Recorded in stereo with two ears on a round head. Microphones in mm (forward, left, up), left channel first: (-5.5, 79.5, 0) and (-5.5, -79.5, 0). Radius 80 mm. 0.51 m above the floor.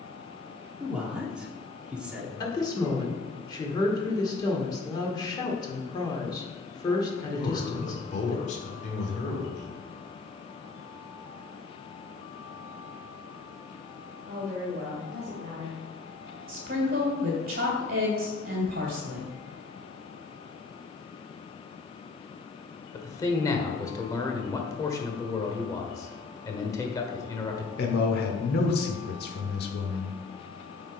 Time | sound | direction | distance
0.8 | a man speaking | 5° right (ahead or behind) | 1.3 m
2.4 | a woman speaking | 20° left (ahead or behind) | 1.5 m
7.3 | a man speaking | 40° left (ahead or behind) | 1.7 m
14.3 | a woman speaking | 40° right (ahead or behind) | 1.9 m
16.5 | a woman speaking | 50° right (ahead or behind) | 3 m
22.9 | a man speaking | 20° left (ahead or behind) | 1.4 m
27.8 | a man speaking | 55° left (ahead or behind) | 1.1 m